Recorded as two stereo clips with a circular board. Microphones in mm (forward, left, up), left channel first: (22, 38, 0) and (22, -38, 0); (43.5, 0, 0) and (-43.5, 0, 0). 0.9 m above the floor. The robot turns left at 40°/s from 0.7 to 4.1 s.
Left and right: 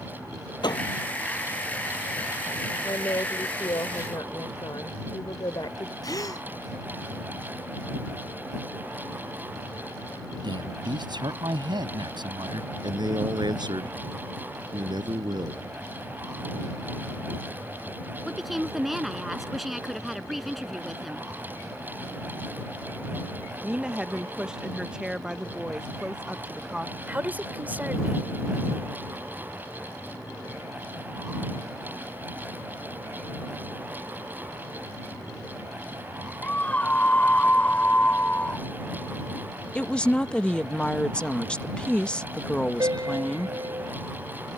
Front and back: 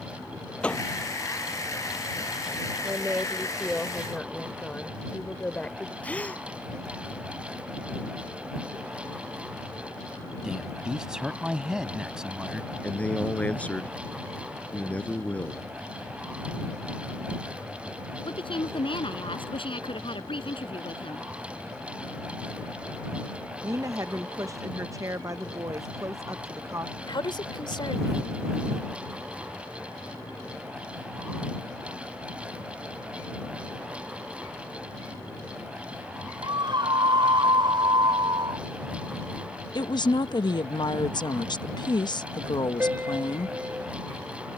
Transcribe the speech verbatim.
My nose Lucille has not yet gone. We will go back to... Yeah, beasts hurt my head, Max, I wondered. And they all answered, "You never will." What became of the man, I asked, wishing I could have had a brief interview with him. Nina had been pushed in her chair by the boys close up to the coffin. How does it concern you? It was not that he admired so much the piece the girl was playing.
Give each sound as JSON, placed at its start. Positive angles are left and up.
{"t": 0.6, "sound": "a door slam", "azimuth_deg": 80}
{"t": 2.8, "sound": "a woman speaking", "azimuth_deg": 125}
{"t": 6.0, "sound": "a gasp", "azimuth_deg": 70}
{"t": 10.4, "sound": "a man speaking", "azimuth_deg": -100}
{"t": 12.8, "sound": "a man speaking", "azimuth_deg": -75}
{"t": 18.2, "sound": "a woman speaking", "azimuth_deg": 0}
{"t": 23.6, "sound": "a woman speaking", "azimuth_deg": -160}
{"t": 27.1, "sound": "a man speaking", "azimuth_deg": -25}
{"t": 36.4, "sound": "a scream", "azimuth_deg": 155}
{"t": 39.8, "sound": "a woman speaking", "azimuth_deg": 15}
{"t": 42.8, "sound": "a piano", "azimuth_deg": -115}